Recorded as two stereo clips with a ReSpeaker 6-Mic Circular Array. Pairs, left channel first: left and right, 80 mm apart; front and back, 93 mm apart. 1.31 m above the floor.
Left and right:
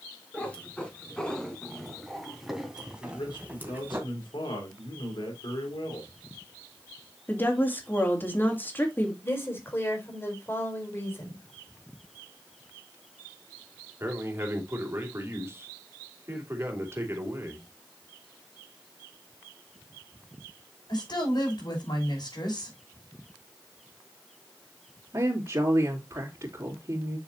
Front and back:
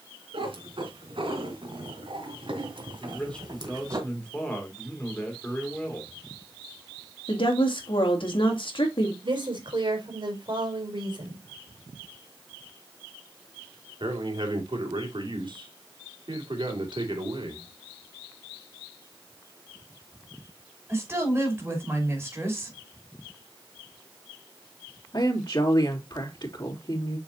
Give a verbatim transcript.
And fog, you know that very well. The Douglas squirrel does not strictly... This is clear from the following reason. Apparently, having put it ready for use, he had forgotten to take it away. I still lived with my mistress. I am jolly unpractical, he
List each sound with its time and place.
0.3 s a cat meowing: 160° left, 3.5 m; by 4.0 s 145° right, 2 m
3.0 s a man speaking: 80° left, 4 m
7.3 s a woman speaking: 25° left, 3 m
9.2 s a woman speaking: 150° left, 4 m
14.0 s a man speaking: 150° right, 2.5 m
20.9 s a woman speaking: 115° left, 5.5 m
25.1 s a woman speaking: 45° right, 3 m